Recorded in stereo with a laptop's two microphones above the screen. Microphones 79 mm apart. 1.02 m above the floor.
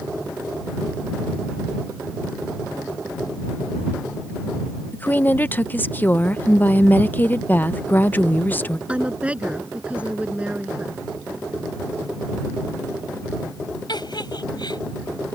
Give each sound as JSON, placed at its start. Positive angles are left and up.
{"t": 4.9, "sound": "a woman speaking", "side_deg": 25}
{"t": 8.9, "sound": "a woman speaking", "side_deg": -15}
{"t": 13.9, "sound": "a giggle", "side_deg": 65}